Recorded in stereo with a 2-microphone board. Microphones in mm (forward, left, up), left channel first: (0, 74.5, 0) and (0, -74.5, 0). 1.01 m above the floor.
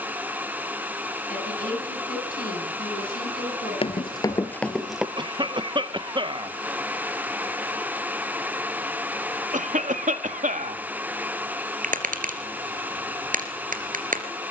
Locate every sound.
1.3 s a woman speaking: 70° left (ahead or behind), 7 m; by 4.8 s 80° left, 8.5 m
3.8 s running footsteps: 40° left (ahead or behind), 1.3 m; by 5.1 s 5° right (ahead or behind), 1.5 m
5.2 s a cough: 30° right (ahead or behind), 0.8 m
9.5 s a cough: 55° right (ahead or behind), 1.5 m
11.8 s tapping: 65° right (ahead or behind), 2.5 m